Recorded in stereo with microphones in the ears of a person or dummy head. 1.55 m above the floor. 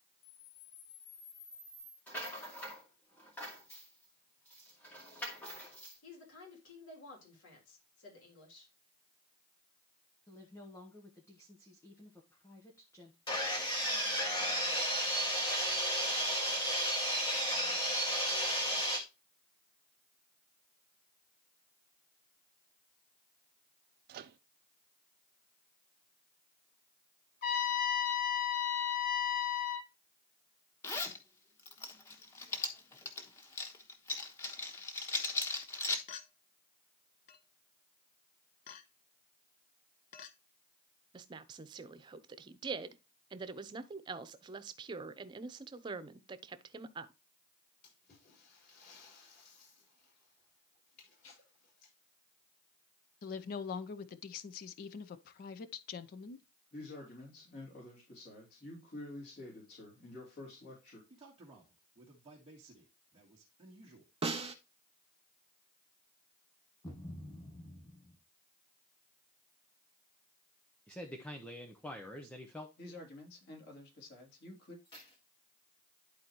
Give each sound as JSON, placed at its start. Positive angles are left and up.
{"t": 0.2, "sound": "a camera shutter", "side_deg": 70, "distance_m": 1.7}
{"t": 2.1, "sound": "a rattle", "side_deg": 10, "distance_m": 2.0}
{"t": 6.0, "sound": "a woman speaking", "side_deg": 85, "distance_m": 3.5}
{"t": 10.3, "sound": "a woman speaking", "side_deg": 15, "distance_m": 1.0}
{"t": 13.3, "sound": "sawing", "side_deg": 30, "distance_m": 1.9}
{"t": 24.1, "sound": "a microwave", "side_deg": -60, "distance_m": 0.5}
{"t": 27.4, "sound": "a trumpet", "side_deg": 55, "distance_m": 2.5}
{"t": 30.8, "sound": "a zipper", "side_deg": 15, "distance_m": 1.1}
{"t": 36.1, "sound": "a clink", "side_deg": 50, "distance_m": 0.8}
{"t": 41.1, "sound": "a woman speaking", "side_deg": -30, "distance_m": 0.7}
{"t": 47.8, "sound": "a splash", "side_deg": 55, "distance_m": 5.5}
{"t": 51.2, "sound": "tearing paper", "side_deg": 45, "distance_m": 6.0}
{"t": 53.2, "sound": "a woman speaking", "side_deg": 55, "distance_m": 0.6}
{"t": 56.7, "sound": "a man speaking", "side_deg": 65, "distance_m": 3.0}
{"t": 61.1, "sound": "a man speaking", "side_deg": -25, "distance_m": 1.8}
{"t": 64.2, "sound": "a snare drum", "side_deg": -30, "distance_m": 0.6}
{"t": 66.8, "sound": "a thud", "side_deg": 25, "distance_m": 3.0}
{"t": 70.9, "sound": "a man speaking", "side_deg": 5, "distance_m": 0.7}
{"t": 72.8, "sound": "a man speaking", "side_deg": 60, "distance_m": 3.0}
{"t": 74.8, "sound": "keys jangling", "side_deg": 35, "distance_m": 2.0}